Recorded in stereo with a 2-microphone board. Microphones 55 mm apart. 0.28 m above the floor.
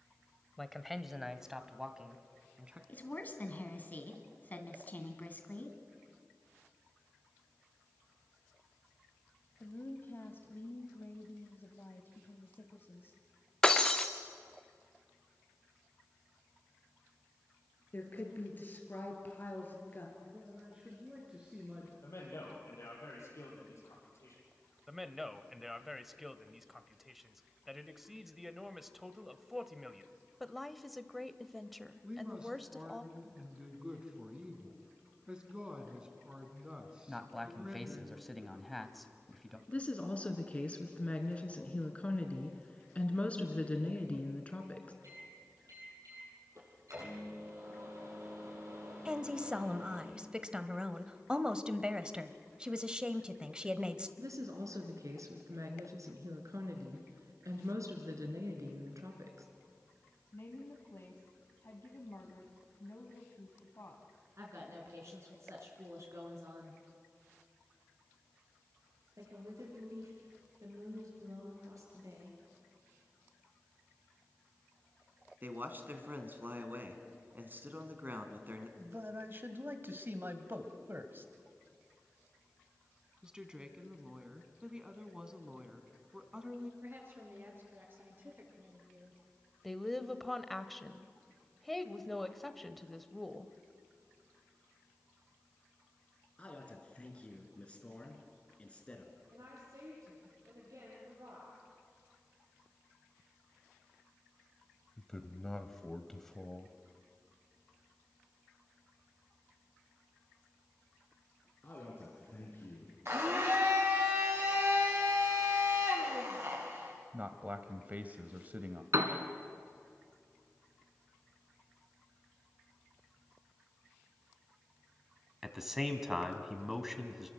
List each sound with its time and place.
0.6 s a man speaking: 5° left (ahead or behind), 1.2 m; by 2.8 s 20° right (ahead or behind), 2.5 m
2.9 s a woman speaking: 30° left (ahead or behind), 2.5 m
9.6 s a woman speaking: 45° left (ahead or behind), 1.4 m
13.6 s breaking glass: 10° left (ahead or behind), 1.5 m
17.9 s a woman speaking: 35° left (ahead or behind), 5 m
20.2 s a man speaking: 15° right (ahead or behind), 3.5 m
22.0 s a man speaking: 55° left (ahead or behind), 8 m
24.9 s a man speaking: 5° right (ahead or behind), 1.1 m
30.4 s a woman speaking: centre (ahead or behind), 0.9 m
32.0 s a man speaking: 15° right (ahead or behind), 3.5 m
37.1 s a man speaking: centre (ahead or behind), 1.6 m
39.7 s a woman speaking: 20° left (ahead or behind), 3 m
45.0 s a microwave: 70° right (ahead or behind), 7 m
49.0 s a woman speaking: 15° right (ahead or behind), 1.1 m
54.2 s a woman speaking: 70° right (ahead or behind), 3.5 m
60.3 s a woman speaking: 50° left (ahead or behind), 2 m
64.4 s a woman speaking: 60° right (ahead or behind), 4 m
69.2 s a woman speaking: 75° right (ahead or behind), 6 m
75.4 s a man speaking: 35° right (ahead or behind), 2.5 m
78.8 s a man speaking: 40° right (ahead or behind), 1.8 m
83.2 s a woman speaking: 15° right (ahead or behind), 2.5 m
86.8 s a woman speaking: 40° right (ahead or behind), 5.5 m
89.6 s a woman speaking: centre (ahead or behind), 1.1 m
96.4 s a man speaking: 25° left (ahead or behind), 4 m
99.3 s a woman speaking: 80° right, 7 m
105.0 s a man speaking: 5° left (ahead or behind), 1.1 m
111.6 s a man speaking: 40° left (ahead or behind), 4.5 m
113.0 s a blender: 55° right (ahead or behind), 6.5 m
117.1 s a man speaking: 30° right (ahead or behind), 1.1 m
118.9 s a piano: 60° right (ahead or behind), 2 m
125.4 s a man speaking: 5° right (ahead or behind), 1.8 m